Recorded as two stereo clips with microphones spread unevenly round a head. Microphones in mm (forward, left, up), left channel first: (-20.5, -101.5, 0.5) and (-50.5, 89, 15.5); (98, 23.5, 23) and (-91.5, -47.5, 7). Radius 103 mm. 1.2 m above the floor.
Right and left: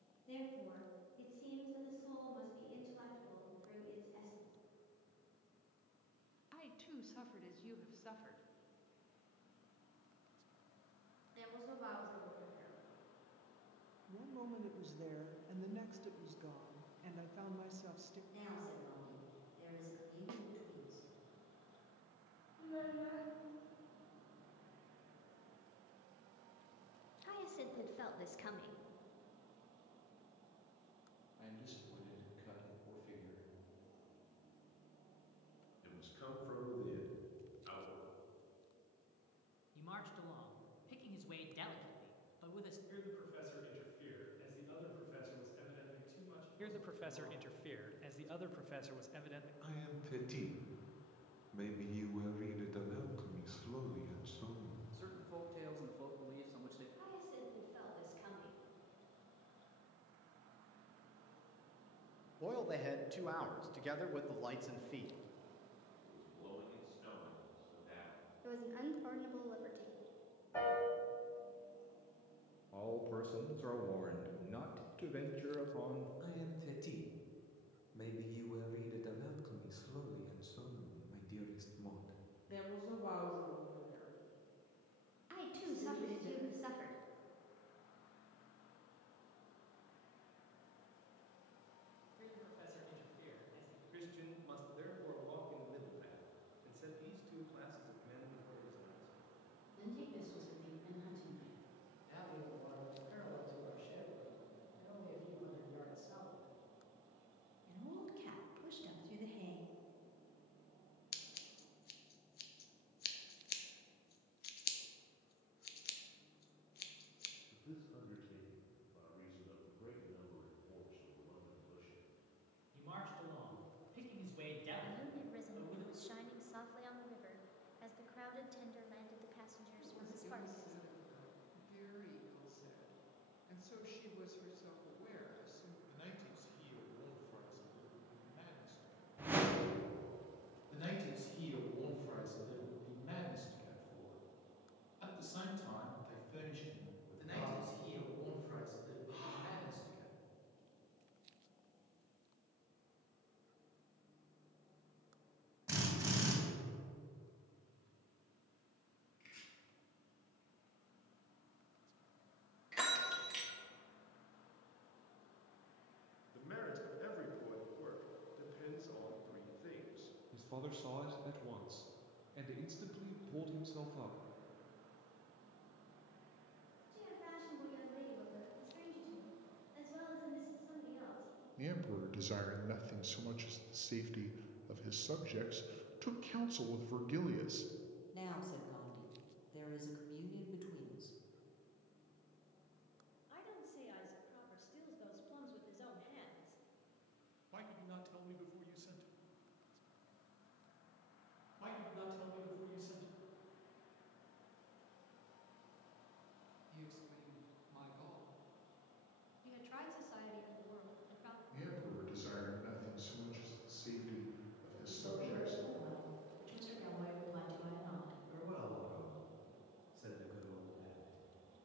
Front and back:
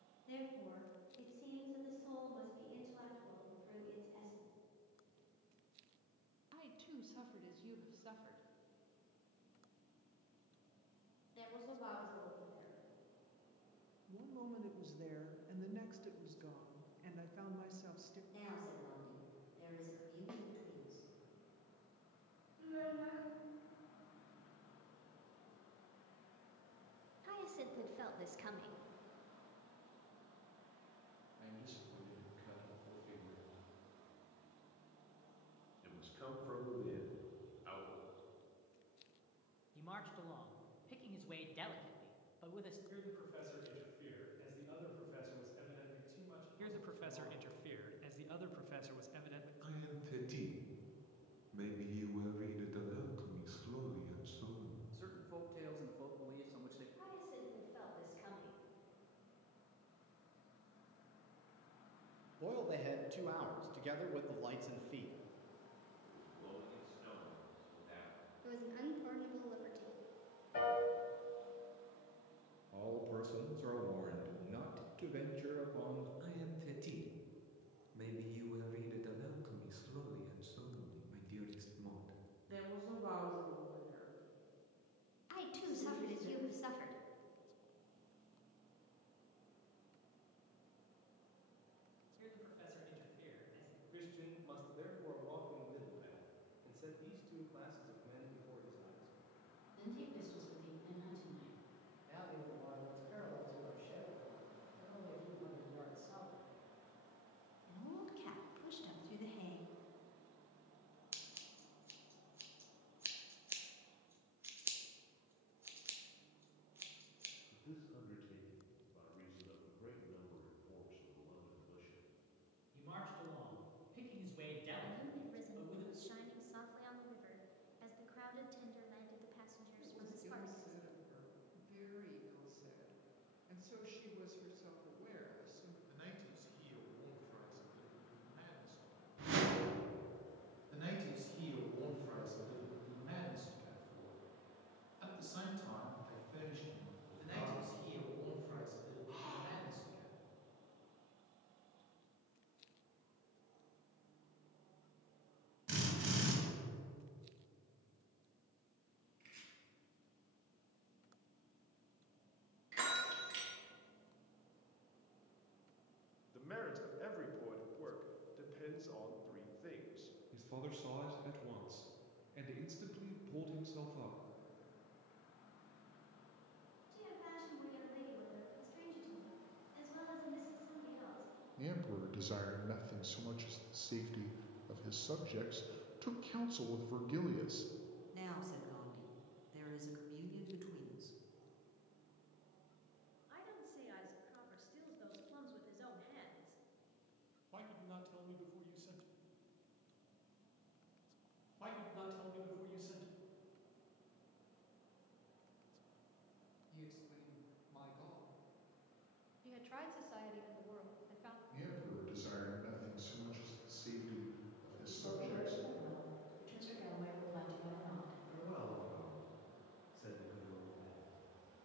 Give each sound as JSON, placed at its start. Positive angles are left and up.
{"t": 0.3, "sound": "a woman speaking", "azimuth_deg": -15, "distance_m": 1.4}
{"t": 6.5, "sound": "a woman speaking", "azimuth_deg": -155, "distance_m": 0.6}
{"t": 11.3, "sound": "a woman speaking", "azimuth_deg": 85, "distance_m": 0.8}
{"t": 14.1, "sound": "a woman speaking", "azimuth_deg": 155, "distance_m": 0.5}
{"t": 18.3, "sound": "a woman speaking", "azimuth_deg": -45, "distance_m": 2.5}
{"t": 20.3, "sound": "a snare drum", "azimuth_deg": 115, "distance_m": 0.5}
{"t": 22.6, "sound": "a child speaking", "azimuth_deg": -150, "distance_m": 1.4}
{"t": 27.2, "sound": "a woman speaking", "azimuth_deg": -115, "distance_m": 0.6}
{"t": 31.4, "sound": "a man speaking", "azimuth_deg": -140, "distance_m": 2.0}
{"t": 35.8, "sound": "a man speaking", "azimuth_deg": -80, "distance_m": 1.5}
{"t": 39.8, "sound": "a man speaking", "azimuth_deg": -65, "distance_m": 0.6}
{"t": 42.9, "sound": "a man speaking", "azimuth_deg": -85, "distance_m": 2.0}
{"t": 46.6, "sound": "a man speaking", "azimuth_deg": -175, "distance_m": 0.5}
{"t": 49.6, "sound": "a man speaking", "azimuth_deg": -165, "distance_m": 1.1}
{"t": 54.9, "sound": "a man speaking", "azimuth_deg": 160, "distance_m": 0.6}
{"t": 57.0, "sound": "a woman speaking", "azimuth_deg": 100, "distance_m": 2.0}
{"t": 62.4, "sound": "a man speaking", "azimuth_deg": -165, "distance_m": 0.6}
{"t": 66.0, "sound": "a man speaking", "azimuth_deg": -120, "distance_m": 2.0}
{"t": 68.4, "sound": "a woman speaking", "azimuth_deg": 180, "distance_m": 0.7}
{"t": 70.5, "sound": "a piano", "azimuth_deg": -5, "distance_m": 1.4}
{"t": 72.7, "sound": "a man speaking", "azimuth_deg": -155, "distance_m": 0.6}
{"t": 76.2, "sound": "a man speaking", "azimuth_deg": -150, "distance_m": 1.1}
{"t": 82.5, "sound": "a woman speaking", "azimuth_deg": -130, "distance_m": 0.9}
{"t": 85.3, "sound": "a woman speaking", "azimuth_deg": 15, "distance_m": 0.9}
{"t": 92.2, "sound": "a man speaking", "azimuth_deg": -155, "distance_m": 2.0}
{"t": 93.8, "sound": "a man speaking", "azimuth_deg": 130, "distance_m": 1.3}
{"t": 99.8, "sound": "a woman speaking", "azimuth_deg": 5, "distance_m": 2.5}
{"t": 102.1, "sound": "a man speaking", "azimuth_deg": -80, "distance_m": 1.9}
{"t": 107.7, "sound": "a woman speaking", "azimuth_deg": 45, "distance_m": 0.9}
{"t": 111.1, "sound": "scissors", "azimuth_deg": -80, "distance_m": 0.6}
{"t": 117.5, "sound": "a man speaking", "azimuth_deg": -30, "distance_m": 0.9}
{"t": 122.7, "sound": "a man speaking", "azimuth_deg": 150, "distance_m": 1.5}
{"t": 124.8, "sound": "a woman speaking", "azimuth_deg": -170, "distance_m": 0.9}
{"t": 129.8, "sound": "a woman speaking", "azimuth_deg": -115, "distance_m": 1.0}
{"t": 135.9, "sound": "a man speaking", "azimuth_deg": -140, "distance_m": 1.2}
{"t": 139.2, "sound": "a whoosh", "azimuth_deg": 180, "distance_m": 0.7}
{"t": 140.7, "sound": "a man speaking", "azimuth_deg": -135, "distance_m": 2.5}
{"t": 147.2, "sound": "a man speaking", "azimuth_deg": -110, "distance_m": 2.5}
{"t": 149.1, "sound": "a gasp", "azimuth_deg": -65, "distance_m": 1.6}
{"t": 155.7, "sound": "a drill", "azimuth_deg": 175, "distance_m": 1.8}
{"t": 159.2, "sound": "chopping", "azimuth_deg": -115, "distance_m": 1.8}
{"t": 162.7, "sound": "a bell", "azimuth_deg": -170, "distance_m": 1.2}
{"t": 166.3, "sound": "a man speaking", "azimuth_deg": -70, "distance_m": 0.9}
{"t": 170.3, "sound": "a man speaking", "azimuth_deg": 160, "distance_m": 0.5}
{"t": 176.9, "sound": "a woman speaking", "azimuth_deg": 15, "distance_m": 2.5}
{"t": 181.6, "sound": "a man speaking", "azimuth_deg": 145, "distance_m": 0.5}
{"t": 188.1, "sound": "a woman speaking", "azimuth_deg": -145, "distance_m": 1.0}
{"t": 193.3, "sound": "a woman speaking", "azimuth_deg": -135, "distance_m": 1.0}
{"t": 197.5, "sound": "a man speaking", "azimuth_deg": 135, "distance_m": 0.7}
{"t": 201.6, "sound": "a man speaking", "azimuth_deg": -65, "distance_m": 2.0}
{"t": 206.7, "sound": "a man speaking", "azimuth_deg": 90, "distance_m": 1.2}
{"t": 209.4, "sound": "a woman speaking", "azimuth_deg": -75, "distance_m": 1.0}
{"t": 211.5, "sound": "a man speaking", "azimuth_deg": -115, "distance_m": 2.5}
{"t": 214.9, "sound": "a woman speaking", "azimuth_deg": 75, "distance_m": 1.6}
{"t": 218.3, "sound": "a man speaking", "azimuth_deg": 60, "distance_m": 1.4}